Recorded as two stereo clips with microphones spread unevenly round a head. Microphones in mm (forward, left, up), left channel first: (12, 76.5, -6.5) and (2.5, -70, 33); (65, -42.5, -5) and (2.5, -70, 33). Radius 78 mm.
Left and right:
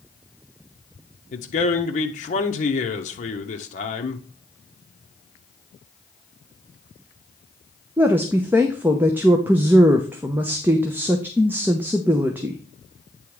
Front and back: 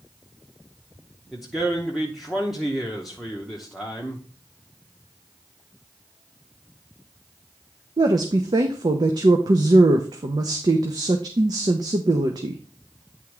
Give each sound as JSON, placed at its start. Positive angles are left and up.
{"t": 1.3, "sound": "a man speaking", "azimuth_deg": 135, "distance_m": 0.8}
{"t": 8.0, "sound": "a woman speaking", "azimuth_deg": -170, "distance_m": 0.6}